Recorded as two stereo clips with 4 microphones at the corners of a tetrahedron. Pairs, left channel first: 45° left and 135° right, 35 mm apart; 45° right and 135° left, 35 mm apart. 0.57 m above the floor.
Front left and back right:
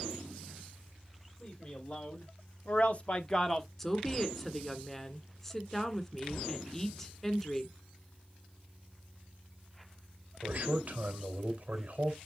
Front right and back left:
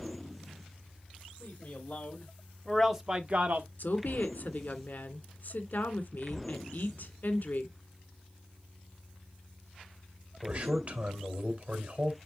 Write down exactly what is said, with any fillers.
Leave me alone, or else by God I'll... So be it, said the young man. Sit down with me and eat and drink. For a short time, the little party halted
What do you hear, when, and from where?
1.4 s a man speaking: straight ahead, 2.5 m; by 3.7 s 130° left, 1.4 m
3.8 s a woman speaking: 30° right, 1.8 m
10.4 s a man speaking: straight behind, 2.5 m